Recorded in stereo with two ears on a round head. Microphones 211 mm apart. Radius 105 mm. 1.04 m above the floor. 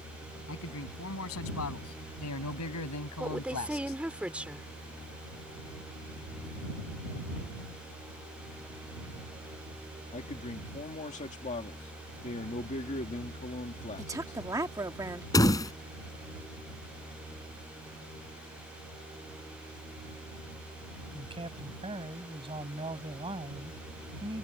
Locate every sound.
0.5 s a man speaking: 60° left (ahead or behind); by 4.0 s 80° left
3.2 s a woman speaking: 5° right (ahead or behind)
10.1 s a man speaking: 30° left (ahead or behind)
14.0 s a woman speaking: 15° right (ahead or behind)
15.3 s a door slam: 15° left (ahead or behind)
21.1 s a man speaking: 25° right (ahead or behind)